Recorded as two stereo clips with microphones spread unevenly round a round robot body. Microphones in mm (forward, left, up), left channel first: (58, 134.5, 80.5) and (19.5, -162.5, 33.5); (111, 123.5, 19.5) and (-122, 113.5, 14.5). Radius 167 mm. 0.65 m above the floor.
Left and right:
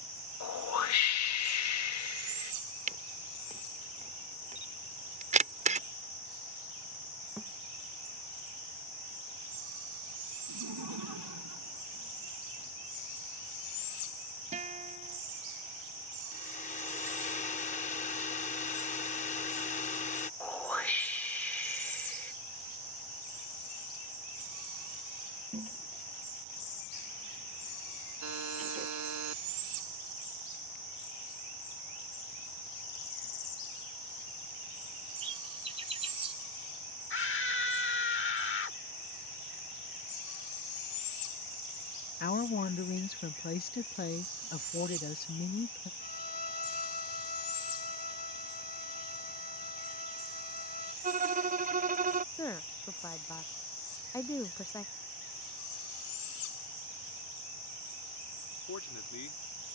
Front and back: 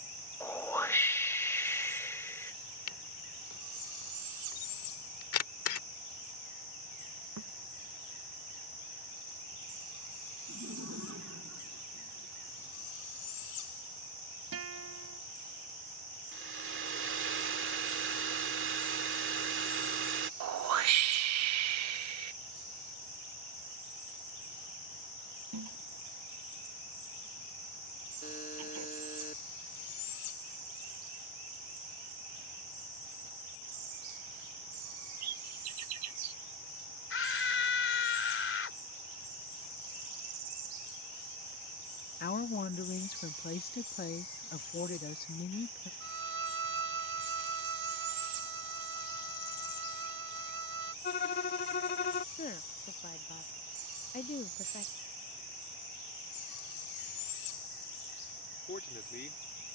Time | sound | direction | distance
0.4 | a whoosh | 80° left | ?
2.9 | a camera shutter | 35° right | ?
7.4 | a thud | 175° left | ?
10.5 | laughter | 125° right | ?
14.5 | a guitar | 160° right | ?
16.3 | a hair dryer | 155° left | ?
20.4 | a whoosh | 170° left | ?
25.5 | a toilet flushing | 165° right | ?
28.2 | a buzzer | 65° right | ?
35.1 | a bird | 170° right | ?
37.1 | a scream | 30° left | ?
42.2 | a woman speaking | 25° left | ?
46.0 | a violin | 150° left | ?
51.0 | a violin | 45° right | ?
52.3 | a woman speaking | 5° right | ?
58.7 | a man speaking | 50° left | ?